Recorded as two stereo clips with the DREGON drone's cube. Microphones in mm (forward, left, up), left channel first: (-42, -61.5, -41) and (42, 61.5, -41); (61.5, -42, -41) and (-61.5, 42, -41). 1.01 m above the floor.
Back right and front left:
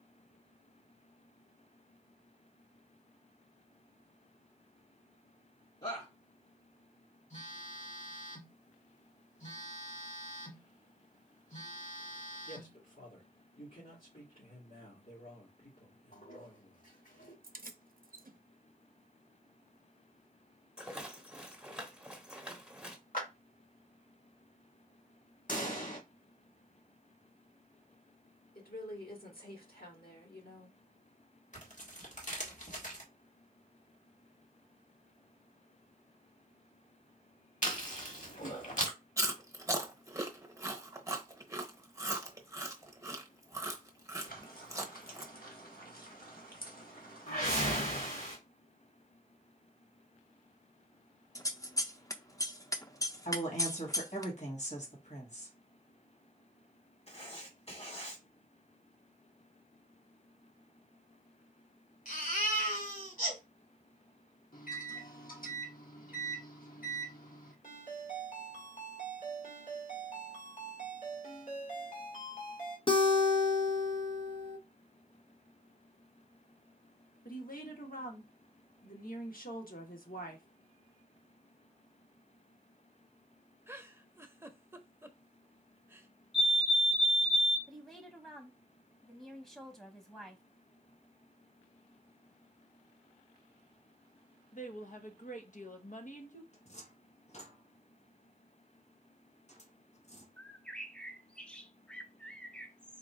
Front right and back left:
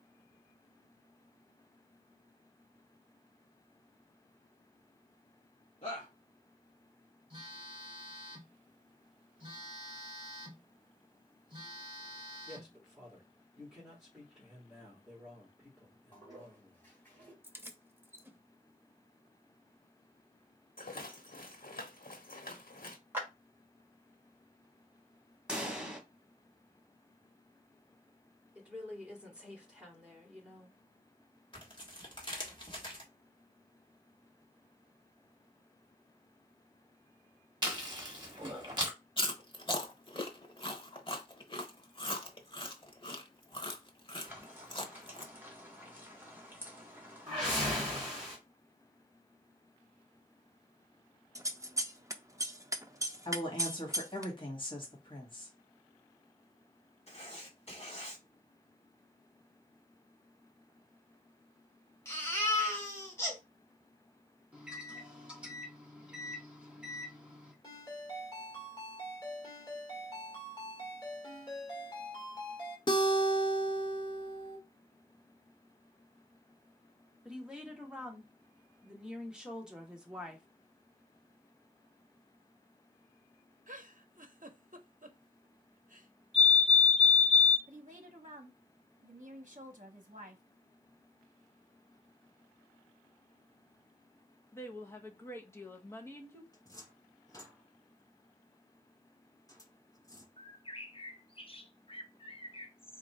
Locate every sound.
5.8 s a shout: 75° right, 1.3 m
7.3 s a phone buzzing: 155° right, 1.7 m
12.5 s a man speaking: 125° right, 2.0 m
16.1 s a toilet flushing: 110° right, 3 m
17.4 s keys jangling: 70° left, 0.6 m
20.8 s a rattle: 25° right, 1.3 m
23.1 s a clap: 140° right, 1.6 m
25.5 s a pop: 130° right, 1.6 m
28.6 s a woman speaking: 130° right, 1.9 m
31.5 s tearing paper: 90° right, 1.5 m
37.6 s chewing: 155° right, 1.5 m
39.2 s chewing: straight ahead, 0.9 m
44.2 s frying: 135° right, 1.4 m
47.3 s a whoosh: 125° right, 2.5 m
51.4 s scissors: 170° right, 0.6 m
53.2 s a woman speaking: 90° right, 1.9 m
57.1 s writing: 80° right, 1.7 m
62.0 s a baby crying: 105° right, 2.0 m
64.5 s a microwave: 130° right, 1.3 m
67.6 s a ringtone: 95° right, 1.6 m
72.9 s a guitar: 80° right, 1.2 m
77.2 s a woman speaking: 130° right, 1.2 m
83.7 s a giggle: 130° left, 0.7 m
86.3 s a fire alarm: 125° right, 1.9 m
87.7 s a woman speaking: 150° left, 0.9 m
94.5 s a woman speaking: 105° right, 0.9 m
96.5 s a cupboard door: 95° right, 1.2 m
100.4 s a bird: 45° right, 0.5 m